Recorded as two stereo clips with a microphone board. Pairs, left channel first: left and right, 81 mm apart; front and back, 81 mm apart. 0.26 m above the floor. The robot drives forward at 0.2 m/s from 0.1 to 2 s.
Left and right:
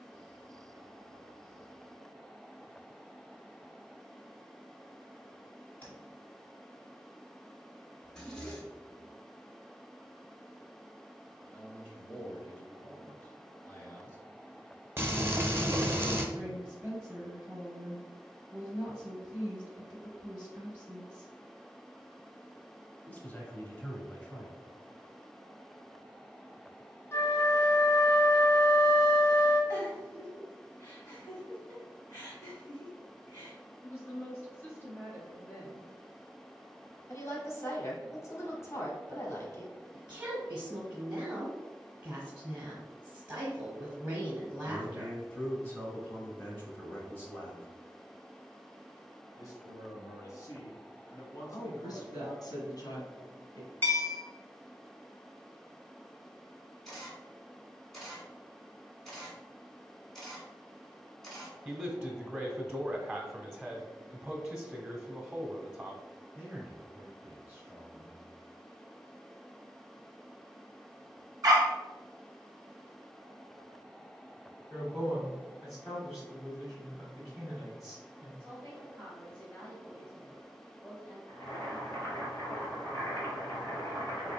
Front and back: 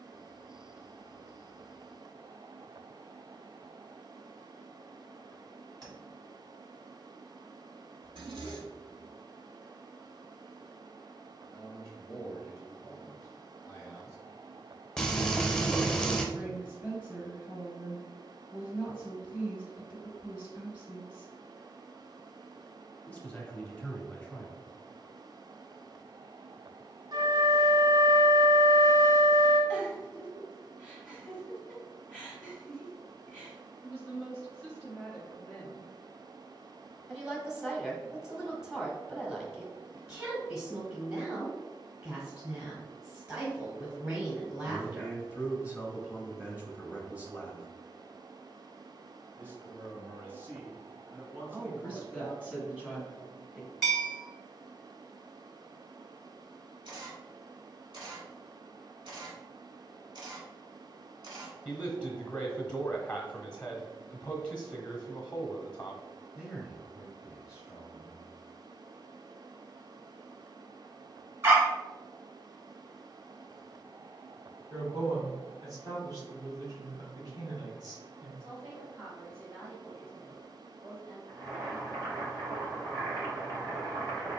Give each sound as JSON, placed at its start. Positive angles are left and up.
{"t": 5.8, "sound": "tapping", "azimuth_deg": 155, "distance_m": 1.5}
{"t": 8.0, "sound": "a zipper", "azimuth_deg": 170, "distance_m": 0.7}
{"t": 11.5, "sound": "a man speaking", "azimuth_deg": 155, "distance_m": 1.9}
{"t": 15.0, "sound": "frying", "azimuth_deg": -75, "distance_m": 0.6}
{"t": 16.4, "sound": "a woman speaking", "azimuth_deg": -125, "distance_m": 1.7}
{"t": 23.1, "sound": "a man speaking", "azimuth_deg": 50, "distance_m": 0.9}
{"t": 27.1, "sound": "a flute", "azimuth_deg": 150, "distance_m": 1.0}
{"t": 29.7, "sound": "a giggle", "azimuth_deg": 105, "distance_m": 1.6}
{"t": 33.8, "sound": "a woman speaking", "azimuth_deg": 95, "distance_m": 1.4}
{"t": 37.1, "sound": "a woman speaking", "azimuth_deg": 100, "distance_m": 1.1}
{"t": 39.9, "sound": "a woman speaking", "azimuth_deg": -145, "distance_m": 1.6}
{"t": 44.6, "sound": "a man speaking", "azimuth_deg": 125, "distance_m": 1.2}
{"t": 49.4, "sound": "a man speaking", "azimuth_deg": 125, "distance_m": 1.5}
{"t": 51.5, "sound": "a woman speaking", "azimuth_deg": 115, "distance_m": 1.6}
{"t": 53.8, "sound": "a bell", "azimuth_deg": 80, "distance_m": 1.1}
{"t": 56.9, "sound": "a camera shutter", "azimuth_deg": 175, "distance_m": 1.2}
{"t": 61.6, "sound": "a man speaking", "azimuth_deg": -55, "distance_m": 0.9}
{"t": 66.3, "sound": "a man speaking", "azimuth_deg": -125, "distance_m": 1.0}
{"t": 71.4, "sound": "a dog barking", "azimuth_deg": -130, "distance_m": 1.1}
{"t": 74.7, "sound": "a woman speaking", "azimuth_deg": 180, "distance_m": 1.9}
{"t": 78.4, "sound": "a woman speaking", "azimuth_deg": 155, "distance_m": 1.7}
{"t": 81.3, "sound": "boiling", "azimuth_deg": 155, "distance_m": 1.8}